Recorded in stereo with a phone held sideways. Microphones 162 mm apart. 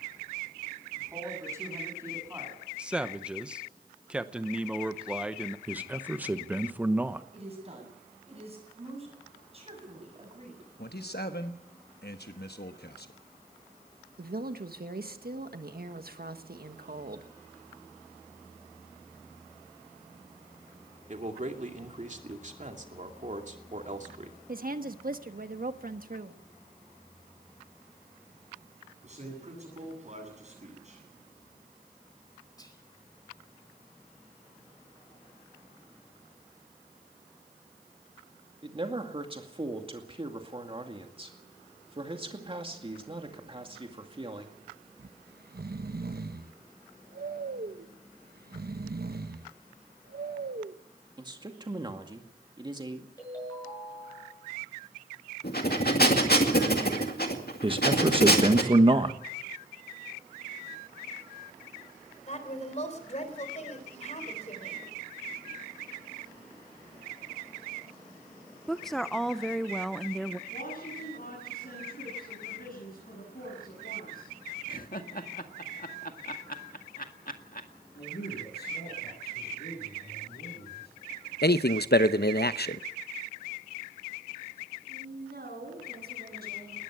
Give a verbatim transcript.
Holes were two hundred feet apart. Savages, Captain Nemo replied, and his efforts had been for naught. It is done. It is most cheerfully agreed. Twenty-seven, answered Miss Oldcastle. The village was very still, and the air was frosty and cold. It will greatly increase the expense of our ports or else Greek. His hands is blistered where the rope run through. The same principle applies to speech. It never hurts a fool to appear before an audience, for his capacity is not a capacity for feeling. In strict terminology, it is a... His efforts have been for naught. That were the most dreadful thing that can happen to me. Books are all very well in their way. Washington ought to send troops and provisions for the ports at once. Anything was better than inaction. No, answered M J.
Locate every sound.
1.0 s a man speaking: 15° right (ahead or behind), 8.5 m
2.8 s a man speaking: 5° right (ahead or behind), 1.0 m
5.7 s a man speaking: 10° right (ahead or behind), 1.0 m
7.3 s a woman speaking: 40° right (ahead or behind), 8.5 m
10.8 s a man speaking: 85° left, 1.1 m
14.2 s a woman speaking: 70° right (ahead or behind), 1.4 m
21.1 s a man speaking: 50° right (ahead or behind), 2.5 m
24.5 s a woman speaking: 60° right (ahead or behind), 1.2 m
29.0 s a man speaking: 45° right (ahead or behind), 9 m
32.6 s whispering: 25° left (ahead or behind), 4.5 m
38.6 s a man speaking: 35° right (ahead or behind), 2 m
45.0 s snoring: 75° right (ahead or behind), 0.8 m
51.2 s a man speaking: 25° right (ahead or behind), 2 m
53.2 s a ringtone: 25° left (ahead or behind), 7.5 m
55.4 s breathing: 75° left (ahead or behind), 2 m
57.6 s a man speaking: 35° right (ahead or behind), 1.6 m
62.3 s a woman speaking: 45° left (ahead or behind), 3.5 m
68.7 s a woman speaking: centre (ahead or behind), 0.7 m
70.5 s a woman speaking: 65° left (ahead or behind), 8 m
74.7 s laughter: 60° left (ahead or behind), 1.8 m
77.9 s a man speaking: 80° left, 9.5 m
81.4 s a man speaking: 85° left, 0.8 m
84.9 s a woman speaking: 80° right, 9 m